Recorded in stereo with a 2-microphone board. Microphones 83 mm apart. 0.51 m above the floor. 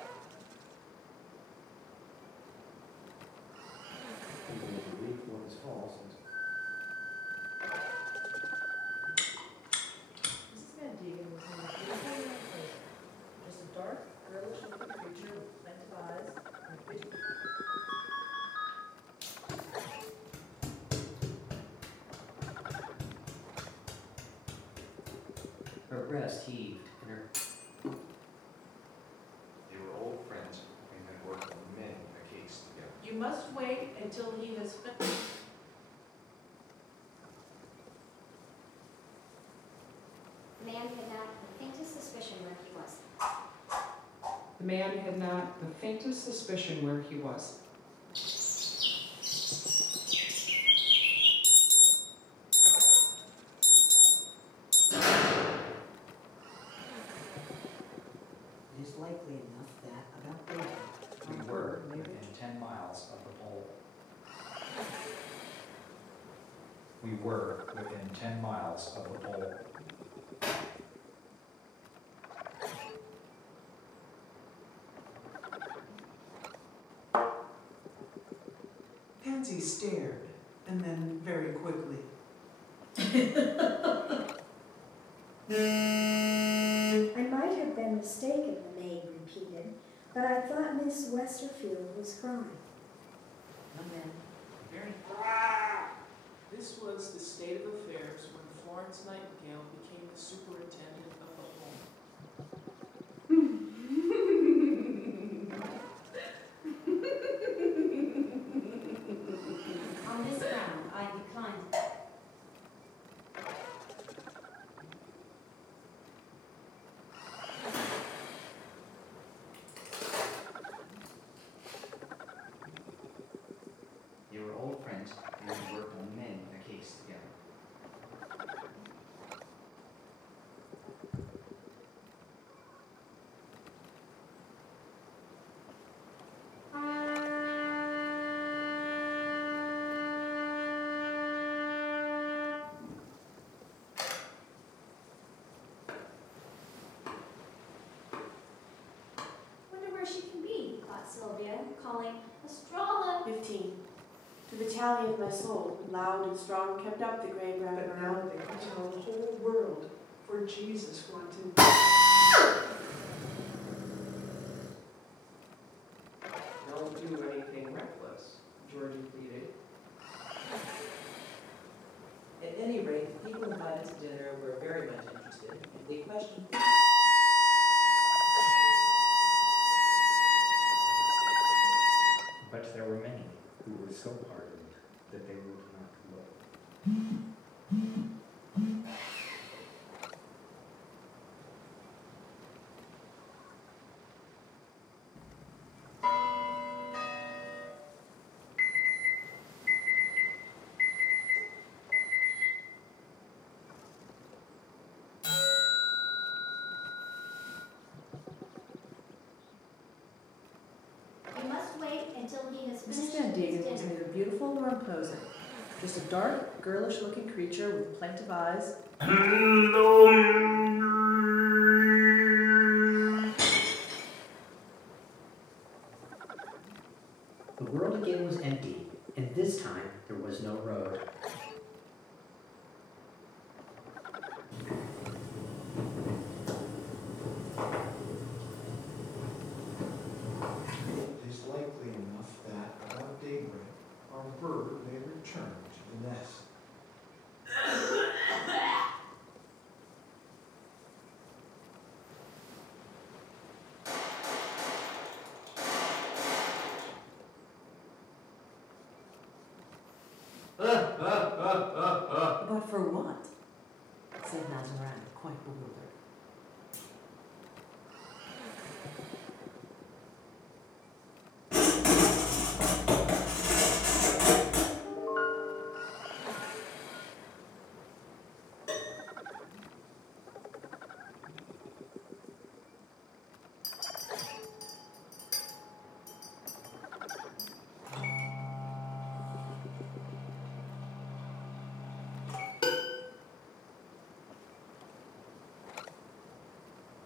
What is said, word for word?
Her breast heaved, and her... They were old friends and had worked on many a case together. You must wait until he has finished. The man had not the faintest suspicion where he was. The man had not the faintest suspicion where he was. Likely enough that about there. We were within ten miles of the pole. We were within ten miles of the pole. Pansy stared, and then very quickly. I might have been mistaken, the maid repeated, but I thought Miss Westerfield was crying. Amen. Very. This was the state of affairs when Florence Nightingale became the superintendent of the home. On this ground, I declined. And we worked on many a case together. Wonder where she can be, thought Sylvia, calling Estralla. Fifteen. To the tally of my soul, loud and strong, kept up the grave rabbit around me until the whole world for Jesus wanted. Don't do anything reckless, Georgie pleaded. At any rate, the people invited to dinner were very much interested, and they questioned. But there were many who were so hardened that they would not look. Until he has Missus Van Degen was neither beautiful nor imposing, just a dark, girlish-looking creature with plenty of eyes. The world again was empty, and this time there was no road. Bird may return to the nest. But for what? Said Mazarin, quite bewildered.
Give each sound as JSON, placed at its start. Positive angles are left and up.
{"t": 4.5, "sound": "a man speaking", "side_deg": -20, "distance_m": 0.8}
{"t": 6.2, "sound": "a flute", "side_deg": 55, "distance_m": 1.7}
{"t": 9.2, "sound": "chewing", "side_deg": 15, "distance_m": 0.6}
{"t": 10.5, "sound": "a woman speaking", "side_deg": -10, "distance_m": 1.1}
{"t": 17.1, "sound": "a ringtone", "side_deg": 35, "distance_m": 0.7}
{"t": 19.2, "sound": "tape being pulled", "side_deg": 20, "distance_m": 1.3}
{"t": 25.9, "sound": "a man speaking", "side_deg": 20, "distance_m": 0.8}
{"t": 27.3, "sound": "a clunk", "side_deg": -5, "distance_m": 0.5}
{"t": 29.7, "sound": "a man speaking", "side_deg": -40, "distance_m": 1.0}
{"t": 33.0, "sound": "a woman speaking", "side_deg": 0, "distance_m": 2.0}
{"t": 35.0, "sound": "a snare drum", "side_deg": -35, "distance_m": 1.2}
{"t": 40.6, "sound": "a woman speaking", "side_deg": 45, "distance_m": 1.4}
{"t": 43.2, "sound": "a whoosh", "side_deg": 40, "distance_m": 2.0}
{"t": 44.6, "sound": "a woman speaking", "side_deg": -15, "distance_m": 1.2}
{"t": 48.1, "sound": "a bird", "side_deg": -80, "distance_m": 0.5}
{"t": 51.4, "sound": "an alarm", "side_deg": 5, "distance_m": 1.7}
{"t": 54.9, "sound": "a door slam", "side_deg": 55, "distance_m": 1.9}
{"t": 58.7, "sound": "a man speaking", "side_deg": 5, "distance_m": 1.1}
{"t": 61.3, "sound": "a man speaking", "side_deg": 30, "distance_m": 0.8}
{"t": 67.0, "sound": "a man speaking", "side_deg": -25, "distance_m": 1.1}
{"t": 70.4, "sound": "knocking", "side_deg": 20, "distance_m": 1.1}
{"t": 77.1, "sound": "a thud", "side_deg": -80, "distance_m": 0.6}
{"t": 79.2, "sound": "a woman speaking", "side_deg": 5, "distance_m": 1.2}
{"t": 83.0, "sound": "a giggle", "side_deg": 0, "distance_m": 1.8}
{"t": 85.5, "sound": "a phone buzzing", "side_deg": -45, "distance_m": 1.8}
{"t": 87.1, "sound": "a woman speaking", "side_deg": 15, "distance_m": 1.1}
{"t": 93.7, "sound": "a man speaking", "side_deg": -20, "distance_m": 0.9}
{"t": 95.0, "sound": "a cat meowing", "side_deg": -60, "distance_m": 0.9}
{"t": 96.5, "sound": "a woman speaking", "side_deg": 30, "distance_m": 0.9}
{"t": 103.3, "sound": "laughter", "side_deg": 10, "distance_m": 1.1}
{"t": 110.0, "sound": "a woman speaking", "side_deg": 25, "distance_m": 1.6}
{"t": 111.7, "sound": "dripping", "side_deg": -50, "distance_m": 1.5}
{"t": 117.7, "sound": "a gunshot", "side_deg": 20, "distance_m": 0.9}
{"t": 119.5, "sound": "a crack", "side_deg": 10, "distance_m": 1.5}
{"t": 124.3, "sound": "a man speaking", "side_deg": 15, "distance_m": 0.8}
{"t": 131.1, "sound": "ticking", "side_deg": -15, "distance_m": 0.5}
{"t": 136.7, "sound": "a trumpet", "side_deg": 65, "distance_m": 0.9}
{"t": 142.6, "sound": "a camera shutter", "side_deg": 40, "distance_m": 0.6}
{"t": 145.9, "sound": "chopping", "side_deg": 55, "distance_m": 0.8}
{"t": 149.7, "sound": "a woman speaking", "side_deg": 35, "distance_m": 1.6}
{"t": 153.2, "sound": "a woman speaking", "side_deg": -20, "distance_m": 0.9}
{"t": 157.8, "sound": "a woman speaking", "side_deg": -5, "distance_m": 1.7}
{"t": 161.6, "sound": "a drill", "side_deg": -20, "distance_m": 0.8}
{"t": 166.6, "sound": "a woman speaking", "side_deg": 25, "distance_m": 1.4}
{"t": 172.4, "sound": "a woman speaking", "side_deg": -35, "distance_m": 1.4}
{"t": 176.5, "sound": "a violin", "side_deg": -20, "distance_m": 1.5}
{"t": 182.4, "sound": "a man speaking", "side_deg": 10, "distance_m": 0.7}
{"t": 186.8, "sound": "a phone buzzing", "side_deg": 25, "distance_m": 1.7}
{"t": 188.8, "sound": "sawing", "side_deg": -45, "distance_m": 1.2}
{"t": 195.2, "sound": "a bell", "side_deg": 5, "distance_m": 0.6}
{"t": 198.6, "sound": "an alarm", "side_deg": 5, "distance_m": 1.2}
{"t": 205.2, "sound": "a bell", "side_deg": 60, "distance_m": 0.5}
{"t": 211.3, "sound": "a woman speaking", "side_deg": 50, "distance_m": 1.9}
{"t": 212.9, "sound": "a woman speaking", "side_deg": 25, "distance_m": 0.7}
{"t": 219.0, "sound": "singing", "side_deg": -75, "distance_m": 1.3}
{"t": 223.4, "sound": "breaking glass", "side_deg": 40, "distance_m": 1.1}
{"t": 227.6, "sound": "a man speaking", "side_deg": -15, "distance_m": 0.9}
{"t": 234.5, "sound": "boiling", "side_deg": 40, "distance_m": 2.0}
{"t": 241.1, "sound": "a man speaking", "side_deg": 25, "distance_m": 1.4}
{"t": 247.4, "sound": "a cough", "side_deg": -35, "distance_m": 1.6}
{"t": 253.8, "sound": "a gunshot", "side_deg": -45, "distance_m": 0.8}
{"t": 260.6, "sound": "laughter", "side_deg": 5, "distance_m": 1.4}
{"t": 262.4, "sound": "a woman speaking", "side_deg": -30, "distance_m": 0.7}
{"t": 266.7, "sound": "a clunk", "side_deg": -40, "distance_m": 0.6}
{"t": 271.5, "sound": "writing", "side_deg": 10, "distance_m": 1.9}
{"t": 274.7, "sound": "a piano", "side_deg": 35, "distance_m": 0.5}
{"t": 278.7, "sound": "a piano", "side_deg": 35, "distance_m": 2.5}
{"t": 283.6, "sound": "a clink", "side_deg": 50, "distance_m": 0.8}
{"t": 287.9, "sound": "a microwave", "side_deg": 30, "distance_m": 0.8}
{"t": 292.6, "sound": "a piano", "side_deg": 70, "distance_m": 0.5}